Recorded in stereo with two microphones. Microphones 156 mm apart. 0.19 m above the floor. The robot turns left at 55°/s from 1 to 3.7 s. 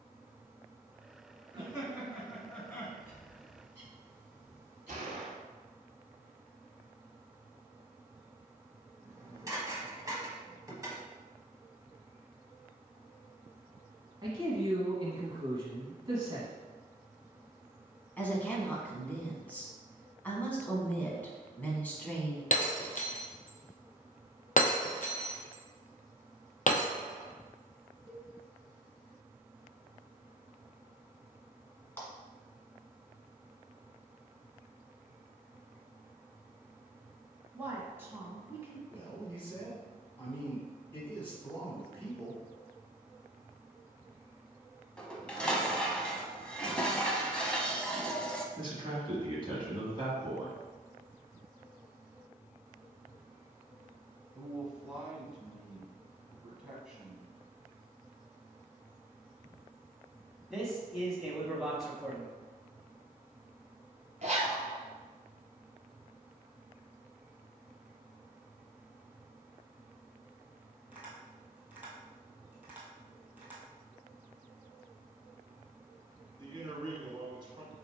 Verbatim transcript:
I give you, in conclusion, the same. As I cannot condense, I must omit many strange. What, Tom? We can. Well, he said. I mean, it is thronged with people. This attracted the attention of the fat boy. Who will fly to me for protection? This is a LibriVox recording. The inner ring along its front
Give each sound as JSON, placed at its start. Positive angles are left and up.
{"t": 1.5, "sound": "laughter", "azimuth_deg": -150, "distance_m": 1.9}
{"t": 3.0, "sound": "a bird", "side_deg": 20, "distance_m": 1.9}
{"t": 4.9, "sound": "a gunshot", "side_deg": -55, "distance_m": 1.5}
{"t": 9.0, "sound": "dishes clattering", "side_deg": -20, "distance_m": 1.0}
{"t": 14.2, "sound": "a man speaking", "side_deg": -30, "distance_m": 1.2}
{"t": 18.2, "sound": "a woman speaking", "side_deg": 10, "distance_m": 1.3}
{"t": 22.5, "sound": "breaking glass", "side_deg": 55, "distance_m": 0.9}
{"t": 28.1, "sound": "a cowbell", "side_deg": -30, "distance_m": 0.9}
{"t": 32.0, "sound": "a clap", "side_deg": 15, "distance_m": 1.3}
{"t": 37.5, "sound": "a woman speaking", "side_deg": -15, "distance_m": 1.3}
{"t": 38.9, "sound": "a man speaking", "side_deg": 15, "distance_m": 1.2}
{"t": 45.0, "sound": "dishes clattering", "side_deg": 5, "distance_m": 0.7}
{"t": 48.6, "sound": "a man speaking", "side_deg": -30, "distance_m": 1.6}
{"t": 54.4, "sound": "a man speaking", "side_deg": -5, "distance_m": 1.2}
{"t": 60.5, "sound": "a man speaking", "side_deg": 0, "distance_m": 1.0}
{"t": 64.2, "sound": "a zipper", "side_deg": -50, "distance_m": 1.3}
{"t": 70.9, "sound": "tapping", "side_deg": -10, "distance_m": 1.8}
{"t": 76.4, "sound": "a man speaking", "side_deg": -30, "distance_m": 1.3}